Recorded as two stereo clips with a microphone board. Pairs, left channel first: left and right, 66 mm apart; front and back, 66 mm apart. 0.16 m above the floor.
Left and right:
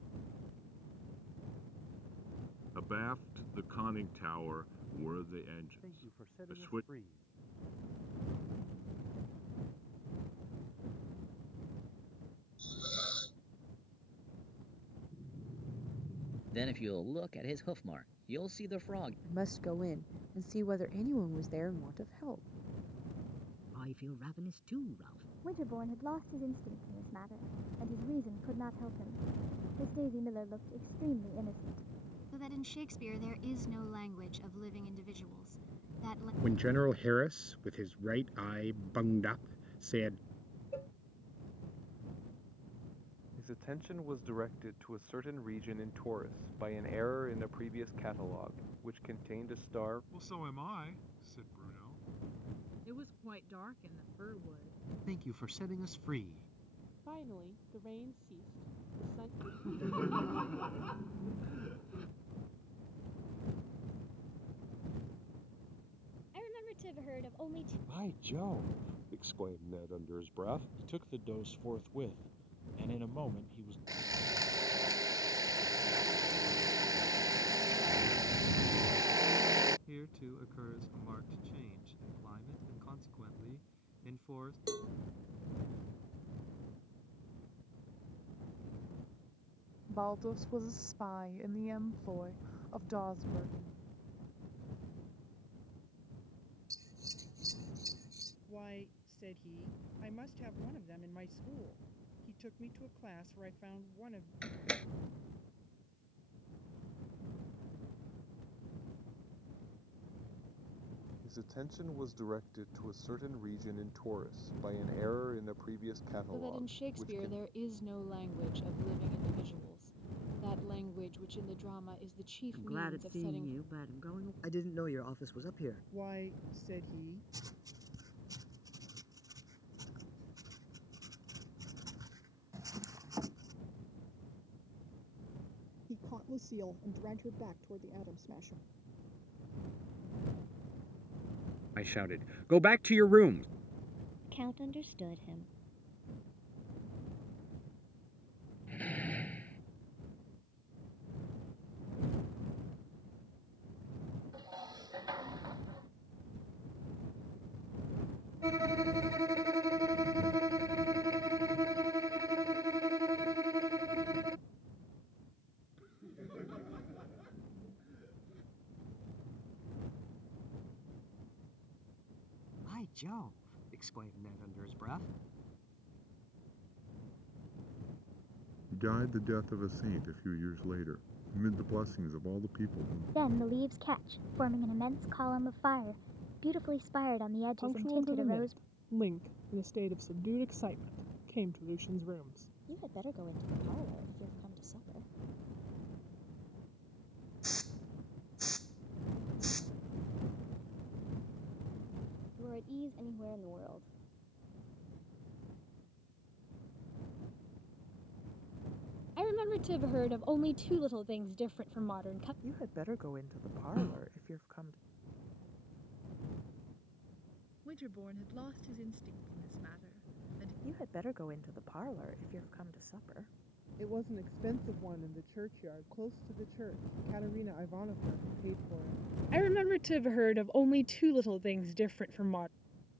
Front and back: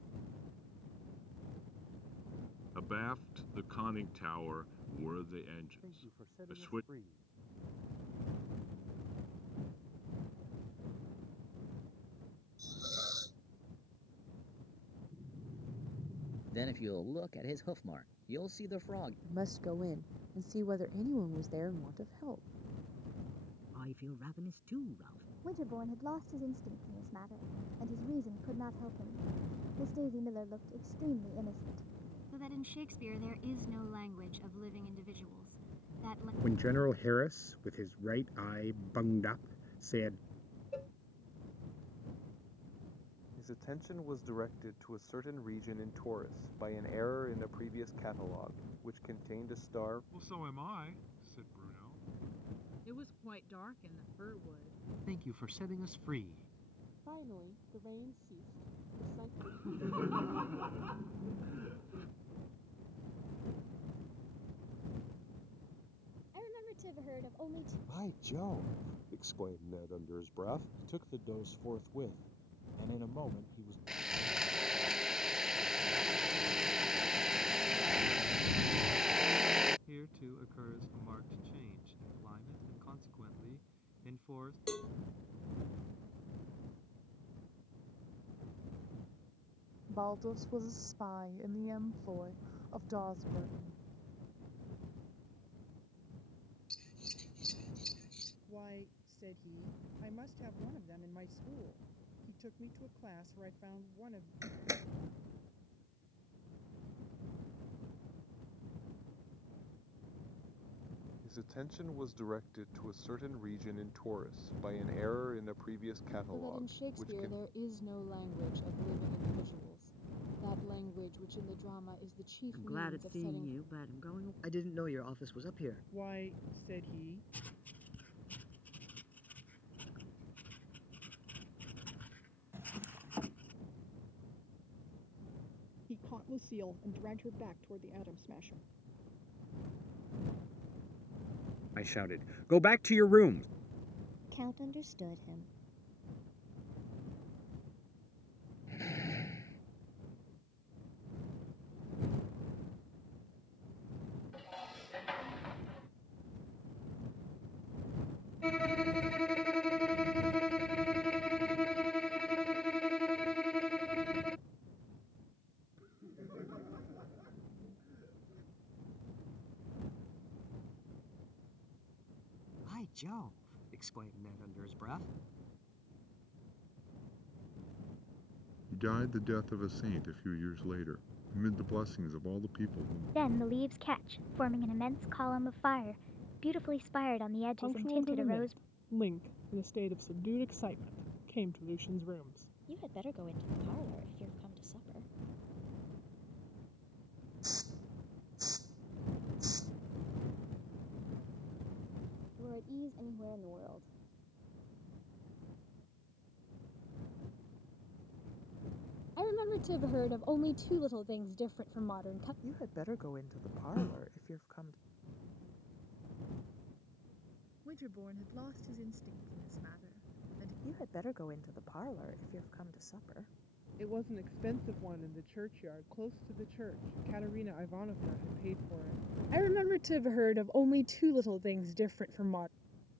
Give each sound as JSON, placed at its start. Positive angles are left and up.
{"t": 2.8, "sound": "a man speaking", "azimuth_deg": -110}
{"t": 5.8, "sound": "a man speaking", "azimuth_deg": 165}
{"t": 12.6, "sound": "a hiss", "azimuth_deg": 160}
{"t": 15.1, "sound": "breathing", "azimuth_deg": 145}
{"t": 16.5, "sound": "a man speaking", "azimuth_deg": 10}
{"t": 19.2, "sound": "a woman speaking", "azimuth_deg": 170}
{"t": 23.7, "sound": "a man speaking", "azimuth_deg": -150}
{"t": 25.4, "sound": "a woman speaking", "azimuth_deg": -155}
{"t": 32.3, "sound": "a woman speaking", "azimuth_deg": 165}
{"t": 36.4, "sound": "a man speaking", "azimuth_deg": -15}
{"t": 40.7, "sound": "a cowbell", "azimuth_deg": 100}
{"t": 43.4, "sound": "a man speaking", "azimuth_deg": -20}
{"t": 50.1, "sound": "a man speaking", "azimuth_deg": 175}
{"t": 52.9, "sound": "a woman speaking", "azimuth_deg": -50}
{"t": 55.1, "sound": "a man speaking", "azimuth_deg": -155}
{"t": 57.1, "sound": "a woman speaking", "azimuth_deg": -170}
{"t": 59.4, "sound": "laughter", "azimuth_deg": 150}
{"t": 66.3, "sound": "a woman speaking", "azimuth_deg": 165}
{"t": 67.9, "sound": "a man speaking", "azimuth_deg": -30}
{"t": 70.8, "sound": "a man speaking", "azimuth_deg": 15}
{"t": 73.9, "sound": "sawing", "azimuth_deg": -100}
{"t": 79.9, "sound": "a man speaking", "azimuth_deg": -145}
{"t": 84.7, "sound": "a cowbell", "azimuth_deg": -80}
{"t": 89.9, "sound": "a woman speaking", "azimuth_deg": -165}
{"t": 96.7, "sound": "scissors", "azimuth_deg": -75}
{"t": 98.5, "sound": "a woman speaking", "azimuth_deg": 170}
{"t": 104.4, "sound": "a door slam", "azimuth_deg": 160}
{"t": 111.2, "sound": "a man speaking", "azimuth_deg": -105}
{"t": 116.3, "sound": "a woman speaking", "azimuth_deg": 5}
{"t": 122.5, "sound": "a woman speaking", "azimuth_deg": -45}
{"t": 124.4, "sound": "a man speaking", "azimuth_deg": 65}
{"t": 125.9, "sound": "a woman speaking", "azimuth_deg": -60}
{"t": 127.3, "sound": "writing", "azimuth_deg": -65}
{"t": 132.5, "sound": "a drawer", "azimuth_deg": -130}
{"t": 135.9, "sound": "a woman speaking", "azimuth_deg": -115}
{"t": 141.8, "sound": "a man speaking", "azimuth_deg": -35}
{"t": 144.2, "sound": "a woman speaking", "azimuth_deg": -155}
{"t": 148.7, "sound": "a door slam", "azimuth_deg": 25}
{"t": 154.3, "sound": "dishes clattering", "azimuth_deg": -90}
{"t": 158.4, "sound": "a violin", "azimuth_deg": -80}
{"t": 165.8, "sound": "laughter", "azimuth_deg": -175}
{"t": 172.7, "sound": "a man speaking", "azimuth_deg": 65}
{"t": 178.7, "sound": "a man speaking", "azimuth_deg": -85}
{"t": 183.2, "sound": "a woman speaking", "azimuth_deg": -75}
{"t": 187.6, "sound": "a woman speaking", "azimuth_deg": -50}
{"t": 192.7, "sound": "a woman speaking", "azimuth_deg": -105}
{"t": 197.4, "sound": "a hiss", "azimuth_deg": 175}
{"t": 202.4, "sound": "a woman speaking", "azimuth_deg": -160}
{"t": 209.2, "sound": "a woman speaking", "azimuth_deg": -15}
{"t": 212.4, "sound": "a woman speaking", "azimuth_deg": -35}
{"t": 213.8, "sound": "a snare drum", "azimuth_deg": -40}
{"t": 217.7, "sound": "a woman speaking", "azimuth_deg": -160}
{"t": 220.6, "sound": "a woman speaking", "azimuth_deg": -30}
{"t": 223.8, "sound": "a woman speaking", "azimuth_deg": -110}
{"t": 229.3, "sound": "a woman speaking", "azimuth_deg": 165}